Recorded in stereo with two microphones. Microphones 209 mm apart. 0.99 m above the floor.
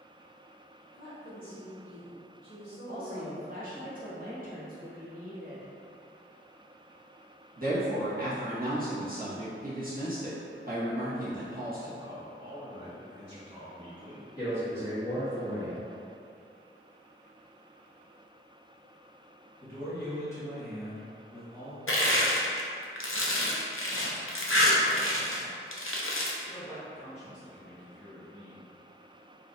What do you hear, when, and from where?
0.9 s a woman speaking: 65° left (ahead or behind), 1.6 m
2.9 s a woman speaking: 40° right (ahead or behind), 1.3 m
7.6 s a woman speaking: 45° right (ahead or behind), 1.2 m
12.0 s a man speaking: 20° right (ahead or behind), 0.8 m
14.4 s a man speaking: 20° left (ahead or behind), 1.3 m
19.6 s a man speaking: 15° left (ahead or behind), 2.0 m
21.9 s crushing: 75° left (ahead or behind), 0.5 m
26.4 s a man speaking: 15° left (ahead or behind), 1.7 m